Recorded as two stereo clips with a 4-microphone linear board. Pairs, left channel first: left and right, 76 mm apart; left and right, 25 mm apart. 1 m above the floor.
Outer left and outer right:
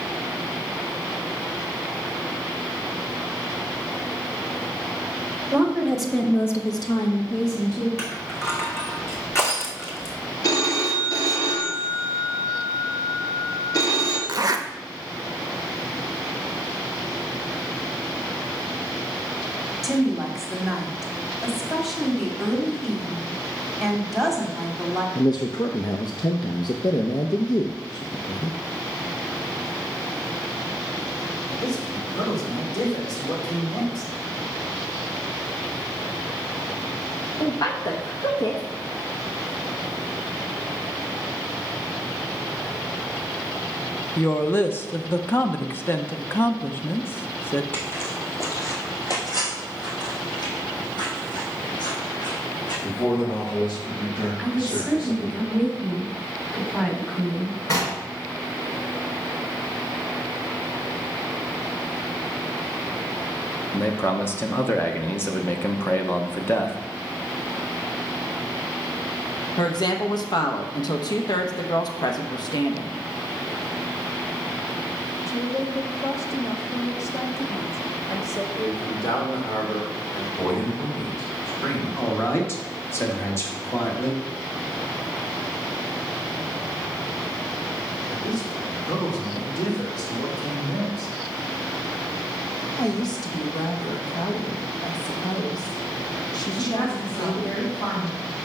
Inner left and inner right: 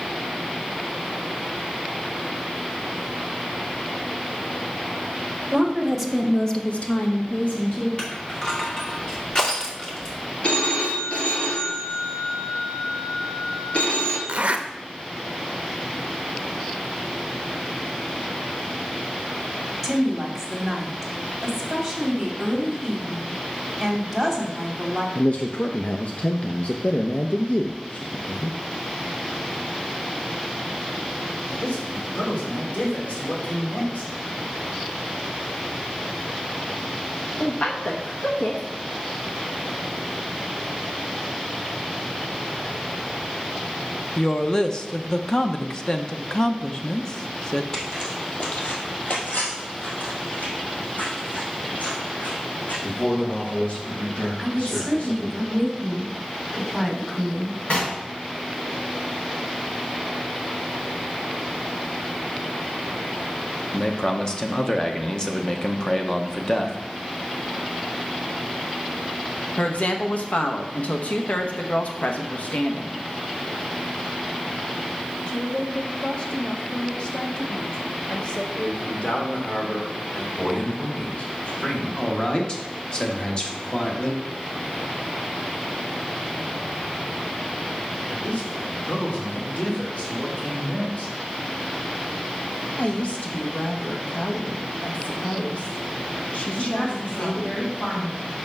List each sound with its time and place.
5.5 s a woman speaking: 20° right (ahead or behind), 1.8 m; by 7.9 s 55° left (ahead or behind), 2 m
8.0 s crushing: 40° left (ahead or behind), 2 m
10.4 s a phone ringing: 50° left (ahead or behind), 1.6 m
14.3 s a zipper: 50° right (ahead or behind), 0.6 m
19.8 s a woman speaking: centre (ahead or behind), 2 m
25.1 s a man speaking: 65° left (ahead or behind), 0.6 m
31.5 s a man speaking: 65° left (ahead or behind), 3 m
37.4 s a woman speaking: 60° left (ahead or behind), 1.1 m
44.2 s a woman speaking: 25° left (ahead or behind), 0.7 m
47.7 s footsteps: 25° left (ahead or behind), 2 m; by 52.7 s 65° left (ahead or behind), 4.5 m
52.8 s a man speaking: 70° left (ahead or behind), 4.5 m
54.4 s a woman speaking: 15° left (ahead or behind), 2.5 m
57.7 s knocking: 55° left (ahead or behind), 4.5 m
63.7 s a man speaking: 30° left (ahead or behind), 1.0 m
69.6 s a woman speaking: 60° left (ahead or behind), 0.9 m
75.3 s a woman speaking: 40° left (ahead or behind), 1.2 m
78.5 s a man speaking: 75° left (ahead or behind), 2.5 m
80.4 s a man speaking: 55° left (ahead or behind), 4 m
82.0 s a man speaking: 35° left (ahead or behind), 1.4 m
88.1 s a man speaking: 65° left (ahead or behind), 3 m
92.8 s a woman speaking: 60° left (ahead or behind), 1.4 m
96.5 s a woman speaking: 65° left (ahead or behind), 4.5 m